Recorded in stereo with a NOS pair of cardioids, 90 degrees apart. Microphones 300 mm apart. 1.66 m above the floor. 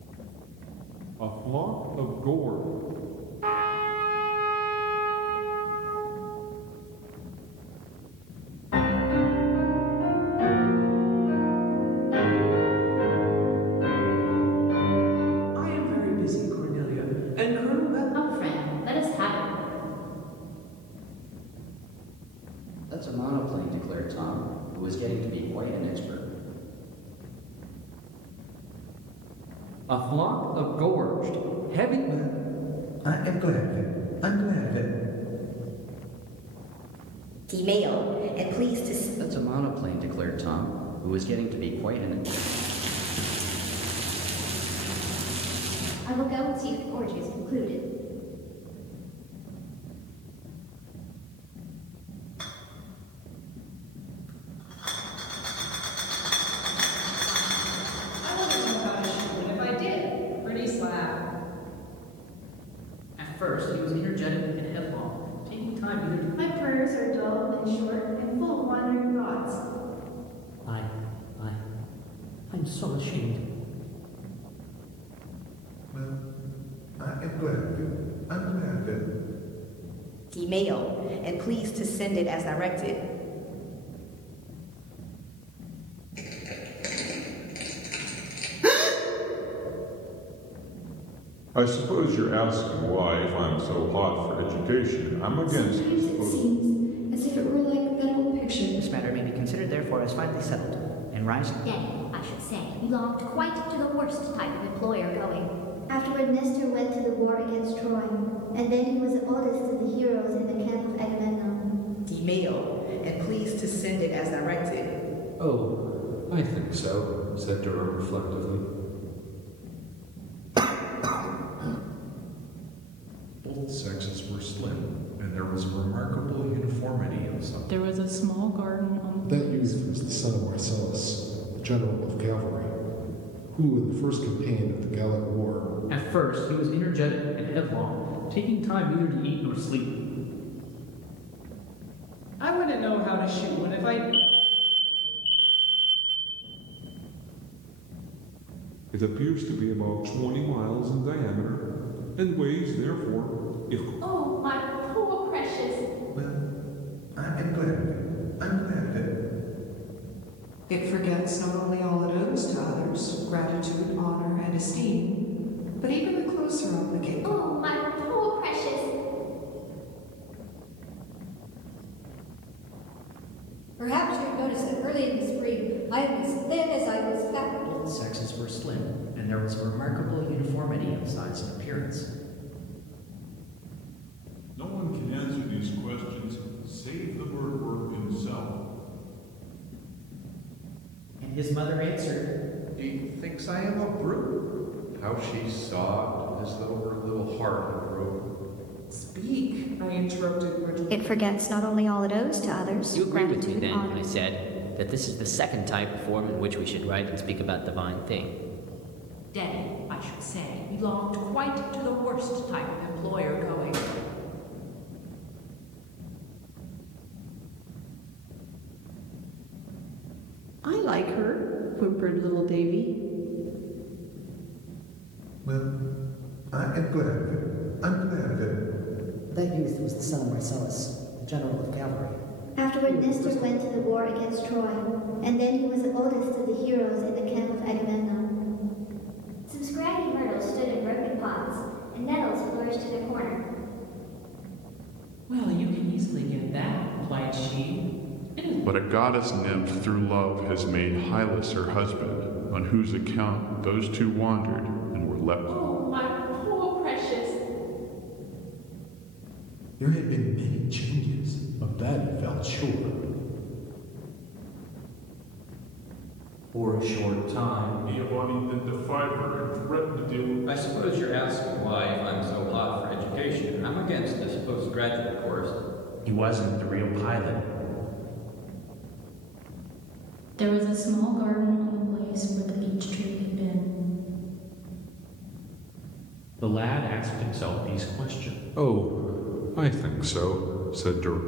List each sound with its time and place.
1.2 s a man speaking: 65° right, 0.5 m
3.4 s a trumpet: 30° right, 0.8 m
8.7 s a piano: 50° left, 1.6 m
15.6 s a woman speaking: 70° right, 1.7 m
18.1 s a woman speaking: 35° left, 1.5 m
22.9 s a man speaking: 15° right, 1.5 m
29.9 s a man speaking: 40° right, 0.9 m
32.1 s a man speaking: 15° left, 1.2 m
37.5 s a woman speaking: 30° right, 1.1 m
39.2 s a man speaking: 50° right, 0.6 m
42.2 s boiling: 20° right, 0.9 m
46.0 s a woman speaking: straight ahead, 1.5 m
52.4 s a rattle: 5° left, 1.3 m
58.2 s a woman speaking: 55° left, 2 m
63.2 s a man speaking: 45° left, 1.8 m
66.4 s a woman speaking: 50° left, 1.9 m
70.7 s a man speaking: 15° left, 0.8 m
75.9 s a man speaking: 5° left, 2 m
80.3 s a woman speaking: straight ahead, 1.0 m
86.2 s crushing: 30° left, 1.5 m
88.6 s a gasp: 5° right, 0.6 m
91.5 s a man speaking: 10° right, 0.9 m
95.5 s a woman speaking: 50° left, 2 m
98.8 s a man speaking: 60° right, 0.8 m
101.7 s a woman speaking: 55° left, 0.6 m
105.9 s a woman speaking: 35° right, 1.7 m
112.1 s a woman speaking: 35° left, 1.3 m
115.4 s a man speaking: 20° right, 1.2 m
120.6 s a cough: 15° right, 0.7 m
123.4 s a man speaking: 45° right, 1.1 m
127.7 s a woman speaking: 65° right, 0.5 m
129.2 s a man speaking: 25° right, 1.0 m
135.9 s a man speaking: 65° left, 0.6 m
142.4 s a woman speaking: 45° left, 1.1 m
144.1 s a fire alarm: 65° left, 1.6 m
148.9 s a man speaking: 50° right, 0.5 m
154.0 s a woman speaking: 50° right, 1.4 m
156.1 s a man speaking: 45° right, 1.9 m
160.7 s a woman speaking: 65° left, 1.0 m
167.2 s a woman speaking: 50° left, 1.8 m
173.8 s a woman speaking: 15° left, 1.6 m
177.7 s a man speaking: 55° left, 1.2 m
184.6 s a man speaking: 20° left, 1.5 m
191.2 s a man speaking: 45° right, 1.0 m
192.8 s a man speaking: 35° right, 1.2 m
198.9 s a woman speaking: 35° right, 1.4 m
200.9 s a woman speaking: 5° left, 0.6 m
202.9 s a man speaking: 70° right, 0.5 m
209.3 s a woman speaking: 50° left, 1.1 m
213.7 s a gunshot: 60° right, 1.2 m
220.6 s a woman speaking: 65° right, 0.6 m
225.4 s a man speaking: 10° right, 1.9 m
229.3 s a man speaking: 10° right, 1.1 m
232.6 s a woman speaking: 25° left, 1.2 m
239.5 s a woman speaking: 15° left, 1.9 m
245.3 s a woman speaking: 35° right, 2.0 m
248.7 s a man speaking: 70° right, 0.6 m
255.5 s a woman speaking: 50° right, 1.1 m
259.8 s a man speaking: 20° left, 1.1 m
266.5 s a man speaking: 15° right, 1.7 m
267.9 s a man speaking: 70° right, 1.6 m
270.5 s a man speaking: 45° left, 1.4 m
276.1 s a man speaking: 55° right, 1.1 m
280.4 s a woman speaking: 40° right, 1.6 m
286.4 s a man speaking: 5° left, 0.7 m
288.6 s a man speaking: straight ahead, 0.6 m